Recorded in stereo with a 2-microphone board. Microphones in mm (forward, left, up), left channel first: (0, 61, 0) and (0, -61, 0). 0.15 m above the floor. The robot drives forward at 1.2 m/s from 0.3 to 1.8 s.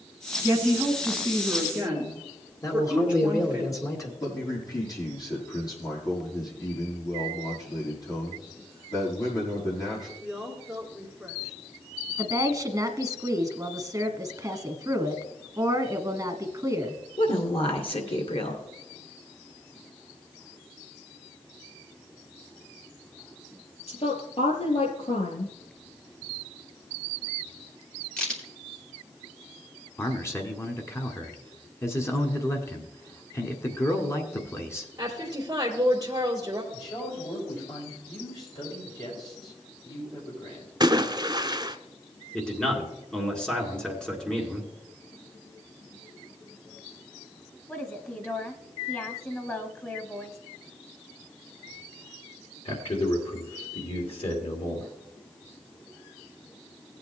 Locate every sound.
0.4 s a woman speaking: 15° right (ahead or behind), 1.8 m; by 3.6 s 10° right (ahead or behind), 3 m
2.6 s a man speaking: 30° left (ahead or behind), 2 m
4.2 s a man speaking: 35° left (ahead or behind), 4.5 m
10.2 s a woman speaking: centre (ahead or behind), 2.5 m
12.2 s a woman speaking: 25° right (ahead or behind), 1.2 m
17.2 s a woman speaking: 50° left (ahead or behind), 1.9 m
23.9 s a woman speaking: 65° left (ahead or behind), 4 m
28.2 s a crack: 10° left (ahead or behind), 2.5 m
30.0 s a man speaking: 25° left (ahead or behind), 1.3 m
35.0 s a woman speaking: 30° right (ahead or behind), 3 m
36.7 s a man speaking: 40° left (ahead or behind), 7 m
40.8 s a splash: 35° right (ahead or behind), 0.6 m
42.3 s a man speaking: 5° left (ahead or behind), 2 m
47.7 s a woman speaking: 20° left (ahead or behind), 1.2 m
52.6 s a man speaking: 55° left (ahead or behind), 3.5 m